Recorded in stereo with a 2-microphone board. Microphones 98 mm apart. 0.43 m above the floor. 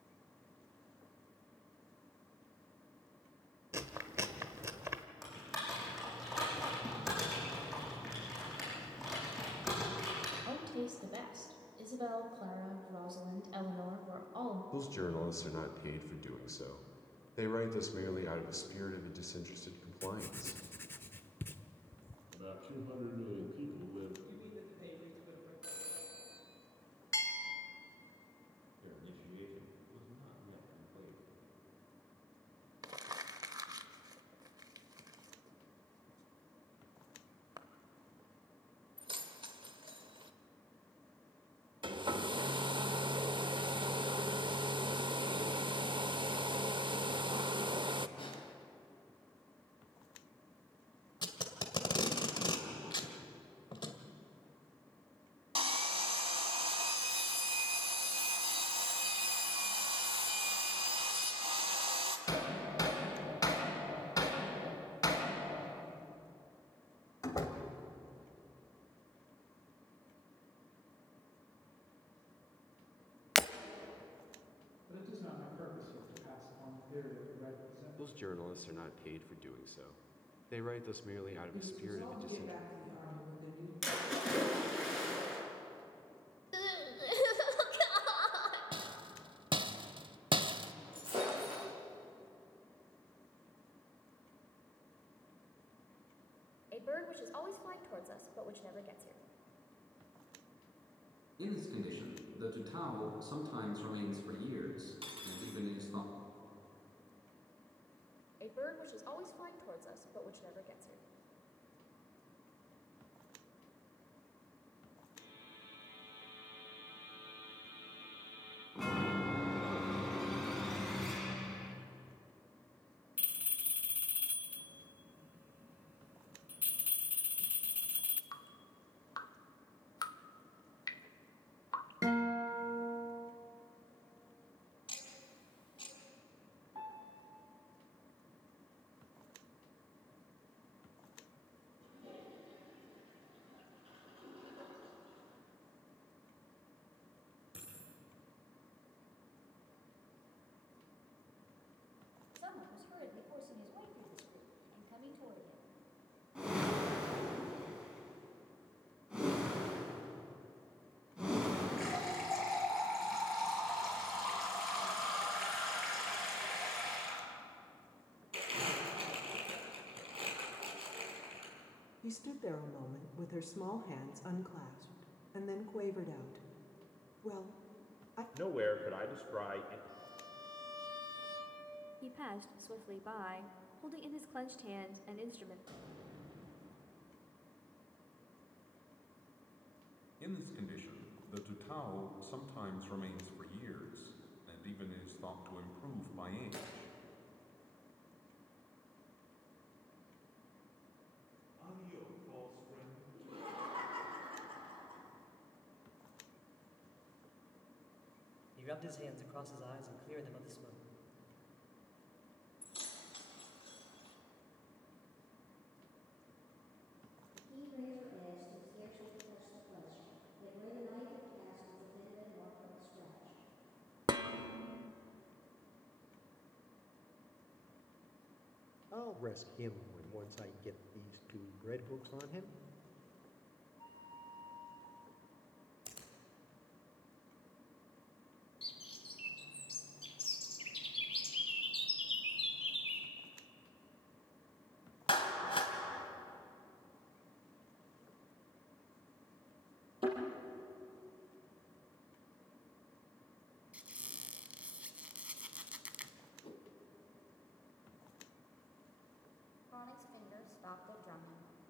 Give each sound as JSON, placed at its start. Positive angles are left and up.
{"t": 3.7, "sound": "chewing", "side_deg": -30, "distance_m": 1.0}
{"t": 5.2, "sound": "typing on a keyboard", "side_deg": 0, "distance_m": 7.5}
{"t": 10.4, "sound": "a woman speaking", "side_deg": -55, "distance_m": 1.9}
{"t": 14.7, "sound": "a man speaking", "side_deg": 35, "distance_m": 1.5}
{"t": 20.0, "sound": "writing", "side_deg": 25, "distance_m": 0.5}
{"t": 22.3, "sound": "a man speaking", "side_deg": -75, "distance_m": 4.5}
{"t": 24.2, "sound": "a man speaking", "side_deg": -40, "distance_m": 6.5}
{"t": 25.6, "sound": "a phone ringing", "side_deg": -10, "distance_m": 3.5}
{"t": 27.1, "sound": "a bell", "side_deg": 35, "distance_m": 1.5}
{"t": 28.8, "sound": "a man speaking", "side_deg": -75, "distance_m": 5.0}
{"t": 32.8, "sound": "crumpling", "side_deg": -40, "distance_m": 0.8}
{"t": 39.0, "sound": "keys jangling", "side_deg": -55, "distance_m": 0.9}
{"t": 41.8, "sound": "a hair dryer", "side_deg": -55, "distance_m": 0.6}
{"t": 48.2, "sound": "a snare drum", "side_deg": 65, "distance_m": 3.0}
{"t": 51.2, "sound": "tape being pulled", "side_deg": 50, "distance_m": 1.5}
{"t": 55.5, "sound": "sawing", "side_deg": -80, "distance_m": 1.3}
{"t": 62.3, "sound": "hammering", "side_deg": 40, "distance_m": 4.0}
{"t": 67.2, "sound": "a door slam", "side_deg": 40, "distance_m": 1.8}
{"t": 73.3, "sound": "breaking glass", "side_deg": 5, "distance_m": 0.6}
{"t": 74.9, "sound": "a man speaking", "side_deg": -35, "distance_m": 9.0}
{"t": 78.0, "sound": "a man speaking", "side_deg": 15, "distance_m": 0.8}
{"t": 81.5, "sound": "a woman speaking", "side_deg": -50, "distance_m": 7.5}
{"t": 83.8, "sound": "a splash", "side_deg": 0, "distance_m": 7.0}
{"t": 86.5, "sound": "crying", "side_deg": 45, "distance_m": 1.0}
{"t": 88.7, "sound": "a rattle", "side_deg": -60, "distance_m": 0.6}
{"t": 90.9, "sound": "breaking glass", "side_deg": -60, "distance_m": 8.0}
{"t": 96.7, "sound": "a woman speaking", "side_deg": 20, "distance_m": 1.4}
{"t": 101.4, "sound": "a man speaking", "side_deg": -45, "distance_m": 4.5}
{"t": 105.0, "sound": "cutlery clinking", "side_deg": -70, "distance_m": 2.5}
{"t": 108.4, "sound": "a woman speaking", "side_deg": 30, "distance_m": 1.6}
{"t": 115.2, "sound": "a buzzer", "side_deg": -30, "distance_m": 6.5}
{"t": 118.8, "sound": "a chime", "side_deg": 0, "distance_m": 3.0}
{"t": 123.2, "sound": "a bell", "side_deg": -20, "distance_m": 0.6}
{"t": 128.3, "sound": "dripping", "side_deg": 40, "distance_m": 0.6}
{"t": 132.0, "sound": "a guitar", "side_deg": -35, "distance_m": 2.5}
{"t": 134.9, "sound": "ticking", "side_deg": 55, "distance_m": 4.5}
{"t": 136.8, "sound": "a piano", "side_deg": -55, "distance_m": 4.0}
{"t": 141.8, "sound": "a toilet flushing", "side_deg": -70, "distance_m": 7.0}
{"t": 147.5, "sound": "a dropped coin", "side_deg": -75, "distance_m": 6.5}
{"t": 152.4, "sound": "a woman speaking", "side_deg": -65, "distance_m": 2.5}
{"t": 156.3, "sound": "a whoosh", "side_deg": -10, "distance_m": 4.0}
{"t": 161.8, "sound": "a running tap", "side_deg": 0, "distance_m": 5.5}
{"t": 168.3, "sound": "crumpling", "side_deg": -75, "distance_m": 4.5}
{"t": 172.0, "sound": "a woman speaking", "side_deg": 35, "distance_m": 0.9}
{"t": 178.3, "sound": "a man speaking", "side_deg": 10, "distance_m": 1.1}
{"t": 179.9, "sound": "a violin", "side_deg": -45, "distance_m": 1.9}
{"t": 182.0, "sound": "a woman speaking", "side_deg": -15, "distance_m": 0.8}
{"t": 185.7, "sound": "an explosion", "side_deg": -50, "distance_m": 2.5}
{"t": 190.2, "sound": "a man speaking", "side_deg": 20, "distance_m": 2.0}
{"t": 196.5, "sound": "breaking glass", "side_deg": -65, "distance_m": 8.0}
{"t": 201.6, "sound": "a man speaking", "side_deg": -10, "distance_m": 8.5}
{"t": 203.2, "sound": "laughter", "side_deg": -65, "distance_m": 5.0}
{"t": 208.6, "sound": "a man speaking", "side_deg": 5, "distance_m": 2.0}
{"t": 212.6, "sound": "keys jangling", "side_deg": 75, "distance_m": 3.0}
{"t": 217.3, "sound": "a woman speaking", "side_deg": -35, "distance_m": 5.5}
{"t": 224.1, "sound": "dishes clattering", "side_deg": -50, "distance_m": 0.9}
{"t": 228.9, "sound": "a man speaking", "side_deg": 25, "distance_m": 0.9}
{"t": 233.8, "sound": "a flute", "side_deg": 50, "distance_m": 1.8}
{"t": 235.8, "sound": "a finger snap", "side_deg": -65, "distance_m": 2.0}
{"t": 238.6, "sound": "a bird", "side_deg": 75, "distance_m": 1.5}
{"t": 245.1, "sound": "a clap", "side_deg": 65, "distance_m": 2.5}
{"t": 250.0, "sound": "a thud", "side_deg": -65, "distance_m": 6.0}
{"t": 253.7, "sound": "a squeak", "side_deg": -15, "distance_m": 0.9}
{"t": 256.4, "sound": "a whoosh", "side_deg": 80, "distance_m": 1.3}
{"t": 259.7, "sound": "a woman speaking", "side_deg": 35, "distance_m": 1.8}